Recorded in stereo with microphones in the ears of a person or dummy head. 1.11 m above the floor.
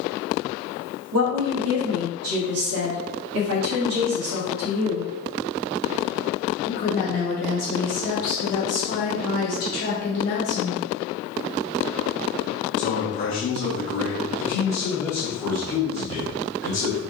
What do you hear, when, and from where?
1.1 s a woman speaking: 80° right, 1.5 m
6.7 s a woman speaking: 40° left (ahead or behind), 1.4 m
12.8 s a man speaking: 25° left (ahead or behind), 1.2 m
14.4 s a man speaking: 10° left (ahead or behind), 1.8 m